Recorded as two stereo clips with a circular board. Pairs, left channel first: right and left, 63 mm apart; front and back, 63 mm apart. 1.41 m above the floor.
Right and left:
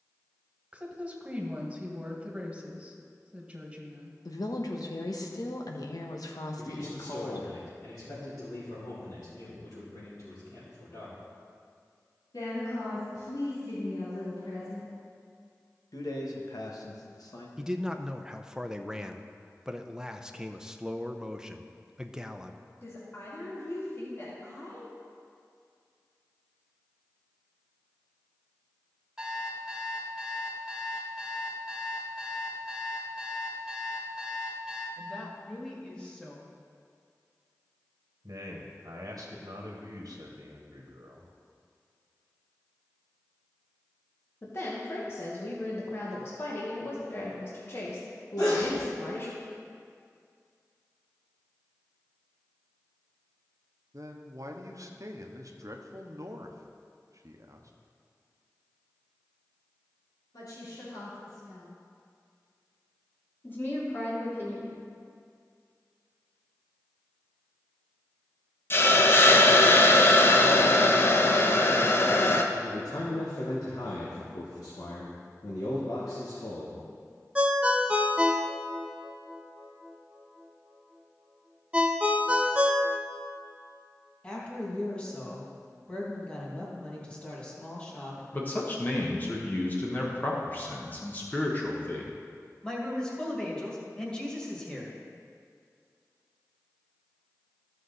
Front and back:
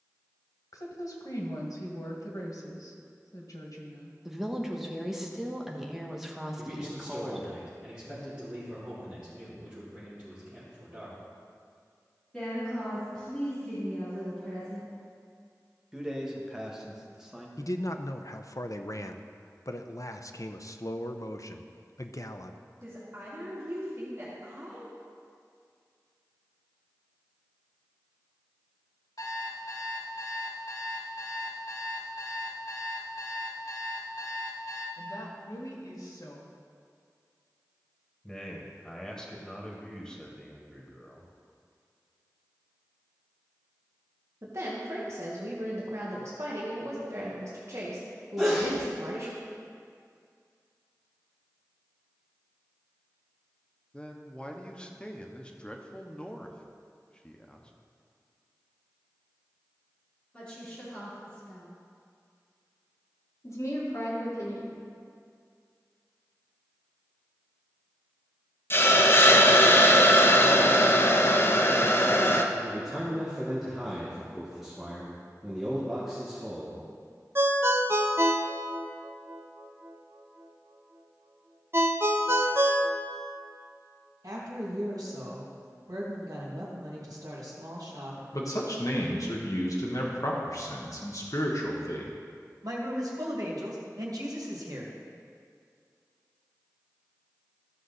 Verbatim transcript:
"Except those green ones he wore at the races," said Georgina. The village was very still, and the air was He frosty reached and the store at cold. night and expected to leave for home the next noon, which would bring him to his camp before dark. Santa Claus, please give me a little present. Two days had passed since the sun. He did not note how far they ran, but at last came a slower motion, a gallop. Does either of you think that I And that really is so. "Nay, I ask it not of you," said the angry girl. But then Frank says we were in the crowd that was fighting, and it wasn't fair that Mister Chase, who was the innocent party, should. "Then why do you stay in this dreadful North?" she asked. But she shook off the spell. It's mere pride of opinion. "It will be time enough for them to hide," quoth the squire, "when the old box is full." After a year or so, Bergman got enough money to start a small shop. But such names are used in their proper sense in spiritual faith. My room is full of angels, and Jesus is here.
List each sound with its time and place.
0.7 s a woman speaking: 15° left, 1.9 m
4.2 s a woman speaking: 95° right, 1.2 m
6.6 s a man speaking: 105° right, 4 m
12.3 s a woman speaking: 80° right, 4 m
15.9 s a man speaking: 100° right, 1.5 m
17.6 s a man speaking: 10° left, 0.6 m
22.8 s a woman speaking: 135° right, 3 m
29.2 s an alarm clock: 10° left, 2 m
35.0 s a woman speaking: 15° right, 2 m
38.2 s a man speaking: 80° left, 1.2 m
44.4 s a woman speaking: 140° right, 1.4 m
48.4 s a sneeze: 95° right, 3 m
53.9 s a man speaking: 70° left, 0.9 m
60.3 s a woman speaking: 75° right, 4 m
63.4 s a woman speaking: 35° right, 3 m
68.7 s a hiss: 45° right, 0.7 m
72.5 s a man speaking: 100° right, 1.6 m
77.3 s a ringtone: 155° left, 0.7 m
84.2 s a woman speaking: 160° right, 2.5 m
88.3 s a man speaking: 30° right, 1.1 m
92.6 s a man speaking: 165° right, 2 m